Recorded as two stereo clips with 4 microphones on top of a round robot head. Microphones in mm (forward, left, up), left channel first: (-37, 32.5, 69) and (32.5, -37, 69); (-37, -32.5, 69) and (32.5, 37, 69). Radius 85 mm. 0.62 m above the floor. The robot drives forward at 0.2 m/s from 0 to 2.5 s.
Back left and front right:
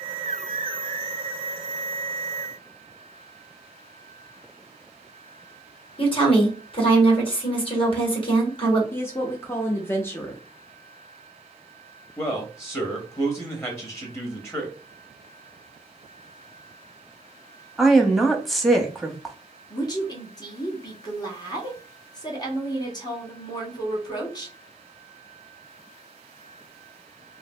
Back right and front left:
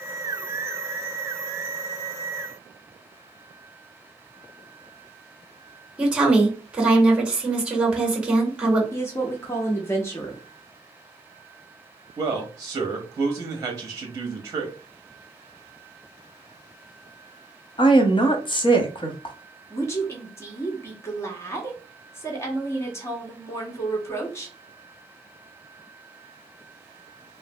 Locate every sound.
6.0 s a woman speaking: 125° left, 1.8 m
8.9 s a woman speaking: straight behind, 0.7 m
12.2 s a man speaking: 80° left, 0.9 m
17.8 s a woman speaking: 135° right, 0.8 m
19.7 s a woman speaking: 170° left, 1.2 m